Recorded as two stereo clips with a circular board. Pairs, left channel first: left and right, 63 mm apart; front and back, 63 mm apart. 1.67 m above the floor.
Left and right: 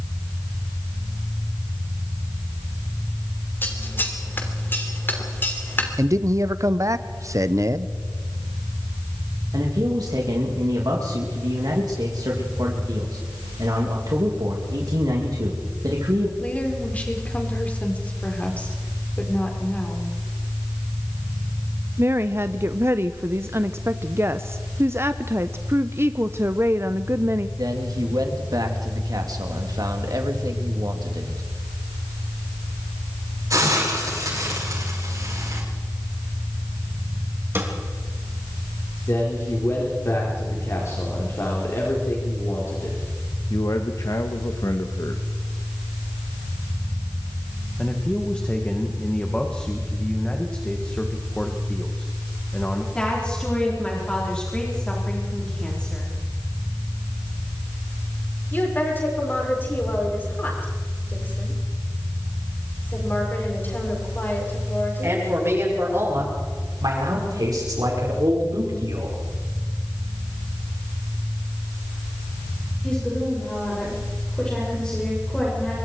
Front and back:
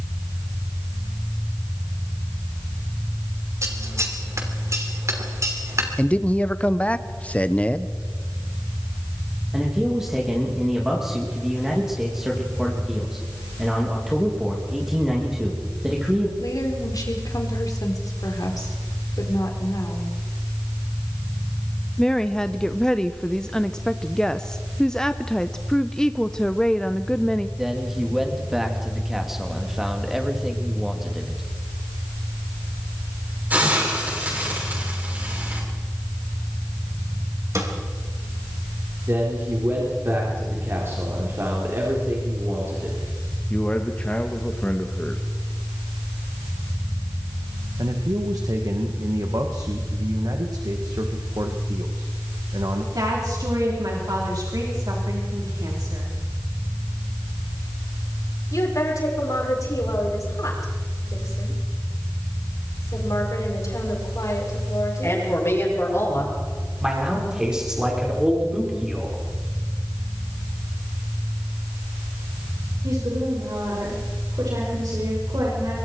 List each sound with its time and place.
3.6 s scissors: 145° left, 3 m
6.0 s a man speaking: 65° right, 0.8 m
9.5 s a man speaking: 95° right, 3 m
16.4 s a woman speaking: 25° left, 4 m
22.0 s a woman speaking: 75° right, 0.7 m
27.6 s a man speaking: 95° right, 3 m
33.5 s a hiss: 115° right, 7 m
37.5 s a snare drum: 140° right, 3.5 m
39.1 s a man speaking: 130° left, 4 m
43.5 s a man speaking: 70° left, 1.5 m
47.8 s a man speaking: 160° left, 2.0 m
53.0 s a woman speaking: 165° left, 4.5 m
58.5 s a woman speaking: 30° left, 7 m
65.0 s a man speaking: 45° right, 7.5 m
66.8 s a man speaking: 100° right, 5 m
72.8 s a woman speaking: 165° left, 6 m